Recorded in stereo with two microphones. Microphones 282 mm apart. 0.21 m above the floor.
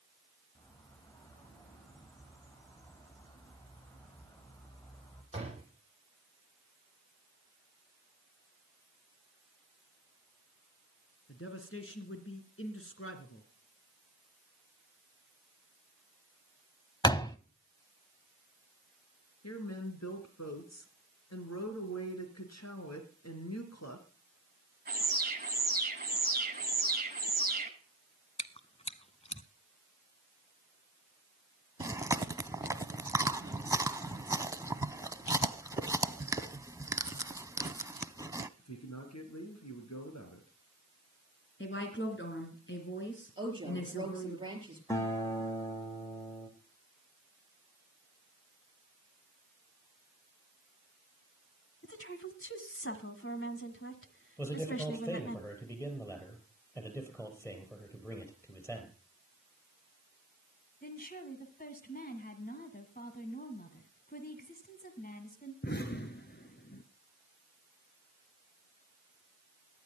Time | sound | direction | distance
0.6 | a bird | 15° left (ahead or behind) | 6.5 m
5.3 | a door slam | 20° right (ahead or behind) | 7.5 m
11.3 | a man speaking | 50° left (ahead or behind) | 2.5 m
17.0 | a door slam | 15° left (ahead or behind) | 0.7 m
19.4 | a woman speaking | 65° left (ahead or behind) | 3.5 m
24.9 | an alarm | 35° right (ahead or behind) | 1.2 m
28.4 | chewing | 25° left (ahead or behind) | 0.8 m
31.8 | chewing | 10° right (ahead or behind) | 0.7 m
38.6 | a man speaking | 70° left (ahead or behind) | 3.5 m
41.6 | a woman speaking | 45° left (ahead or behind) | 2.5 m
43.4 | a woman speaking | 15° right (ahead or behind) | 5 m
44.9 | a guitar | 10° left (ahead or behind) | 3.5 m
51.8 | a woman speaking | 45° left (ahead or behind) | 1.5 m
54.4 | a man speaking | 10° left (ahead or behind) | 4.5 m
60.8 | a woman speaking | 30° left (ahead or behind) | 1.7 m
65.6 | an explosion | 35° left (ahead or behind) | 1.1 m